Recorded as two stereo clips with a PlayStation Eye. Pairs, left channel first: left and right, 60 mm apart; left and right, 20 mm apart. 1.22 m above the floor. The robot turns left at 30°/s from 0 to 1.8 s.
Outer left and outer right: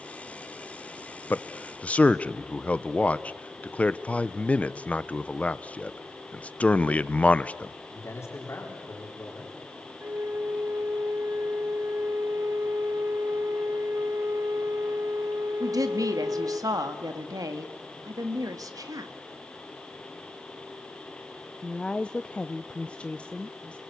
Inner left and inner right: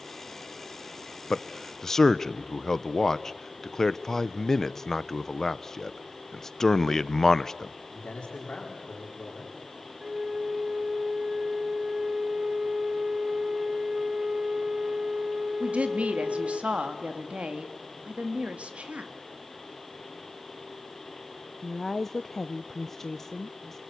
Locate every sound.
1.3 s a man speaking: 35° left (ahead or behind), 0.7 m; by 7.8 s 25° left (ahead or behind), 0.7 m
7.9 s a man speaking: 50° left (ahead or behind), 4 m
10.0 s a flute: 45° right (ahead or behind), 1.0 m
15.6 s a woman speaking: 80° right, 1.9 m
21.6 s a woman speaking: 20° left (ahead or behind), 0.6 m